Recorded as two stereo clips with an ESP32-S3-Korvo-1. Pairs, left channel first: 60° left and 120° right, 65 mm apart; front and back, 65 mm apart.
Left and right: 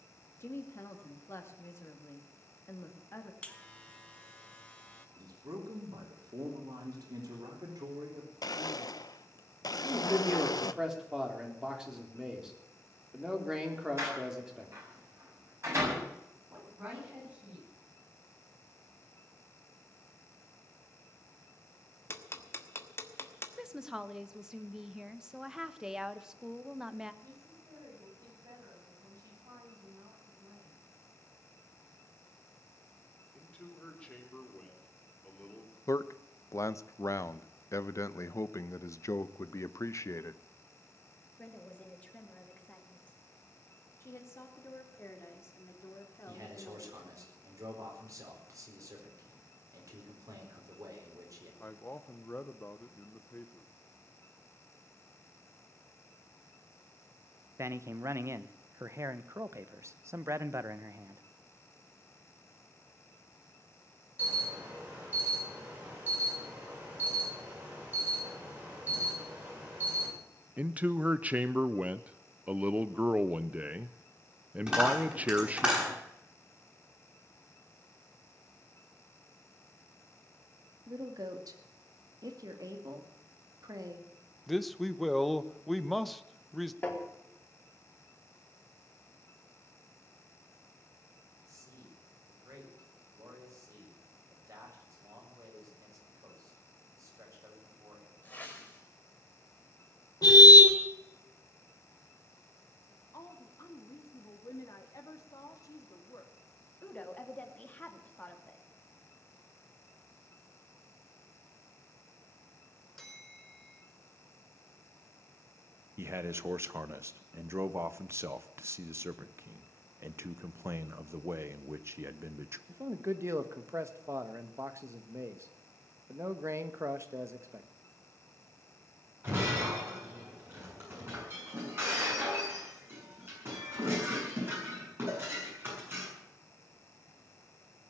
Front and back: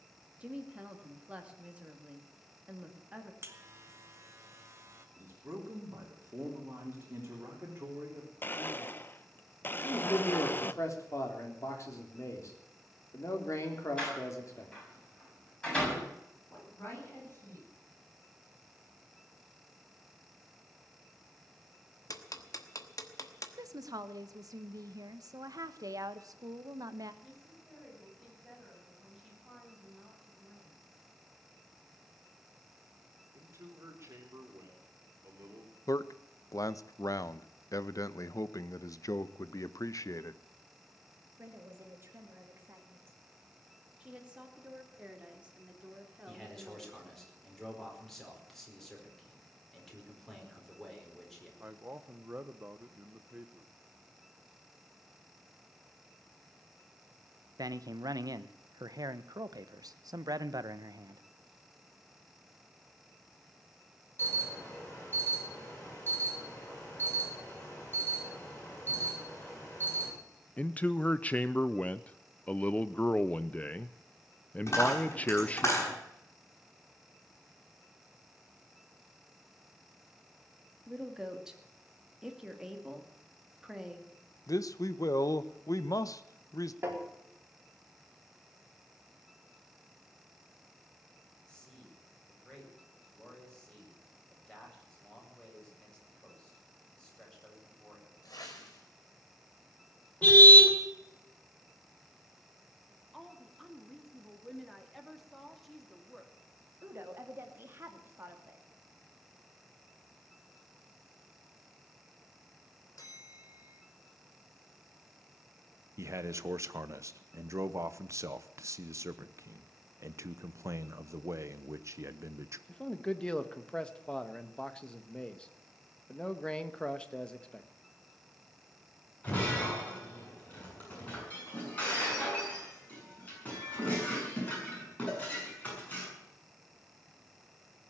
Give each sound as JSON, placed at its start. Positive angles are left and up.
{"t": 0.4, "sound": "a woman speaking", "azimuth_deg": 110, "distance_m": 2.5}
{"t": 3.4, "sound": "a buzzer", "azimuth_deg": 130, "distance_m": 1.3}
{"t": 5.2, "sound": "a man speaking", "azimuth_deg": -115, "distance_m": 3.0}
{"t": 8.4, "sound": "a blender", "azimuth_deg": 55, "distance_m": 0.5}
{"t": 9.7, "sound": "a man speaking", "azimuth_deg": -40, "distance_m": 3.5}
{"t": 14.0, "sound": "a door slam", "azimuth_deg": -75, "distance_m": 7.5}
{"t": 16.5, "sound": "a woman speaking", "azimuth_deg": -55, "distance_m": 9.0}
{"t": 22.1, "sound": "ticking", "azimuth_deg": 15, "distance_m": 1.4}
{"t": 23.6, "sound": "a woman speaking", "azimuth_deg": 160, "distance_m": 1.1}
{"t": 27.2, "sound": "a woman speaking", "azimuth_deg": -90, "distance_m": 7.5}
{"t": 33.3, "sound": "a man speaking", "azimuth_deg": 130, "distance_m": 3.5}
{"t": 35.9, "sound": "a man speaking", "azimuth_deg": 25, "distance_m": 0.7}
{"t": 41.4, "sound": "a woman speaking", "azimuth_deg": 130, "distance_m": 2.5}
{"t": 44.0, "sound": "a woman speaking", "azimuth_deg": 105, "distance_m": 3.0}
{"t": 46.3, "sound": "a man speaking", "azimuth_deg": -85, "distance_m": 5.0}
{"t": 51.6, "sound": "a man speaking", "azimuth_deg": 120, "distance_m": 0.8}
{"t": 57.6, "sound": "a man speaking", "azimuth_deg": -165, "distance_m": 0.7}
{"t": 64.2, "sound": "an alarm", "azimuth_deg": -60, "distance_m": 8.5}
{"t": 70.6, "sound": "a man speaking", "azimuth_deg": -60, "distance_m": 0.5}
{"t": 74.7, "sound": "a dropped coin", "azimuth_deg": -45, "distance_m": 6.5}
{"t": 80.9, "sound": "a woman speaking", "azimuth_deg": -100, "distance_m": 2.0}
{"t": 84.5, "sound": "a man speaking", "azimuth_deg": -30, "distance_m": 0.8}
{"t": 86.8, "sound": "tapping", "azimuth_deg": 125, "distance_m": 4.0}
{"t": 91.4, "sound": "a man speaking", "azimuth_deg": -80, "distance_m": 7.0}
{"t": 98.2, "sound": "a whoosh", "azimuth_deg": -5, "distance_m": 4.5}
{"t": 100.2, "sound": "a car horn", "azimuth_deg": 65, "distance_m": 5.0}
{"t": 102.9, "sound": "a woman speaking", "azimuth_deg": 90, "distance_m": 2.5}
{"t": 106.8, "sound": "a woman speaking", "azimuth_deg": 125, "distance_m": 2.5}
{"t": 113.0, "sound": "a bell", "azimuth_deg": -30, "distance_m": 5.0}
{"t": 116.0, "sound": "a man speaking", "azimuth_deg": -155, "distance_m": 0.8}
{"t": 122.7, "sound": "a man speaking", "azimuth_deg": -75, "distance_m": 1.2}
{"t": 129.2, "sound": "breaking glass", "azimuth_deg": -65, "distance_m": 7.5}
{"t": 135.1, "sound": "a cowbell", "azimuth_deg": -70, "distance_m": 4.5}